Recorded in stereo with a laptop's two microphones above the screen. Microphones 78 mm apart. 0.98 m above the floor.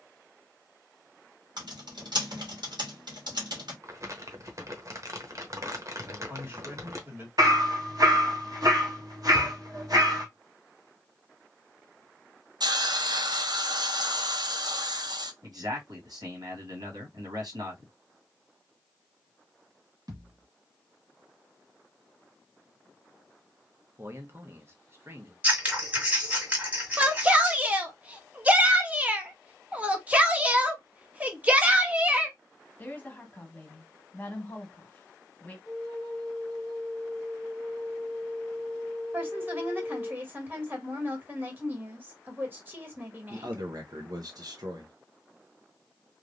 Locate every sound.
1.6 s typing on a keyboard: 75° right (ahead or behind), 1.4 m
3.8 s crumpling: 45° right (ahead or behind), 0.8 m
6.0 s a man speaking: 35° right (ahead or behind), 1.7 m
7.4 s hammering: 60° right (ahead or behind), 1.1 m
9.3 s a cupboard door: 25° left (ahead or behind), 0.7 m
12.6 s a hiss: 70° right (ahead or behind), 0.6 m
15.4 s a man speaking: 60° right (ahead or behind), 1.9 m
20.1 s a thud: 55° right (ahead or behind), 2.0 m
24.0 s a man speaking: 35° right (ahead or behind), 0.7 m
25.4 s scissors: 20° right (ahead or behind), 1.9 m
27.0 s a shout: 20° right (ahead or behind), 0.7 m
32.8 s a woman speaking: 20° left (ahead or behind), 1.1 m
35.6 s a flute: 60° right (ahead or behind), 1.7 m
39.1 s a woman speaking: 30° right (ahead or behind), 1.9 m
43.3 s a man speaking: 60° right (ahead or behind), 0.7 m